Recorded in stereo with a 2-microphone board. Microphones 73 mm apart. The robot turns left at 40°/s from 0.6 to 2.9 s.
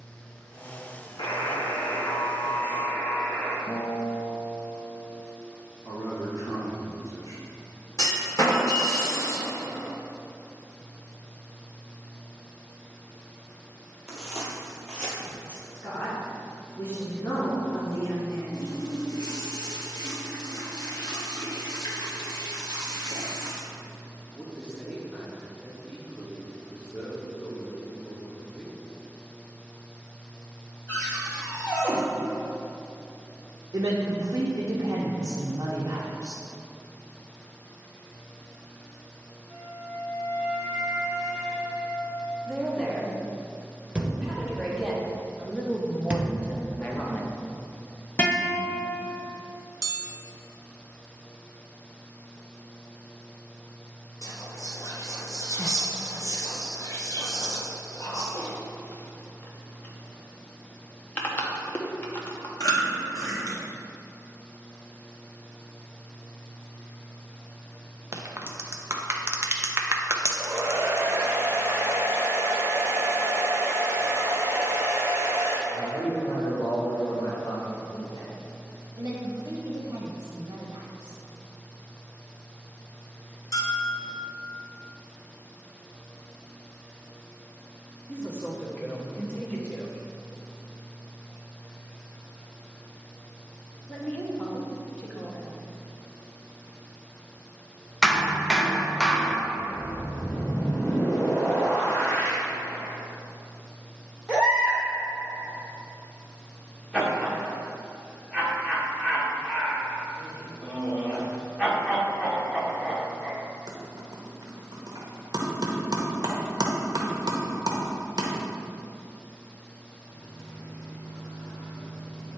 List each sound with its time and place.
1.2 s a buzzer: 90° left, 1.0 m; by 3.6 s 20° left, 1.0 m
3.7 s a guitar: 60° left (ahead or behind), 0.9 m
5.8 s a man speaking: 50° left (ahead or behind), 2 m
8.0 s a clunk: 55° left (ahead or behind), 1.4 m
14.1 s footsteps: 5° right (ahead or behind), 1.7 m; by 15.6 s 30° left (ahead or behind), 1.5 m
15.7 s a woman speaking: 35° left (ahead or behind), 1.5 m
18.5 s a running tap: 75° left (ahead or behind), 1.3 m
24.3 s a man speaking: 10° left (ahead or behind), 1.4 m
30.9 s a cupboard door: 30° left (ahead or behind), 2 m
33.7 s a woman speaking: 50° right (ahead or behind), 0.7 m
39.5 s a flute: 75° left (ahead or behind), 1.7 m
42.5 s a woman speaking: 5° left (ahead or behind), 1.0 m
44.0 s a thud: 15° right (ahead or behind), 0.8 m
45.4 s a man speaking: 15° left (ahead or behind), 0.8 m
48.2 s a guitar: 20° left (ahead or behind), 0.6 m
49.8 s a chime: 55° right (ahead or behind), 0.7 m
54.2 s whispering: 45° left (ahead or behind), 0.6 m
58.3 s typing on a keyboard: 25° left (ahead or behind), 0.8 m
62.6 s chewing: 60° left (ahead or behind), 1.6 m
68.1 s a crack: 35° right (ahead or behind), 0.6 m
70.3 s a hair dryer: 35° right (ahead or behind), 0.7 m
75.7 s a man speaking: 65° left (ahead or behind), 1.7 m
79.0 s a woman speaking: 80° right, 1.0 m
83.5 s a bell: 50° left (ahead or behind), 1.2 m
88.1 s a man speaking: 25° left (ahead or behind), 1.2 m
93.9 s a woman speaking: 20° left (ahead or behind), 1.0 m
98.0 s hammering: 5° left (ahead or behind), 0.5 m
99.5 s a whoosh: 35° left (ahead or behind), 1.8 m
104.3 s a baby crying: 10° left (ahead or behind), 1.9 m
106.9 s laughter: 10° left (ahead or behind), 1.6 m
113.7 s typing on a keyboard: 65° right (ahead or behind), 0.9 m
120.0 s a microwave: 50° left (ahead or behind), 1.6 m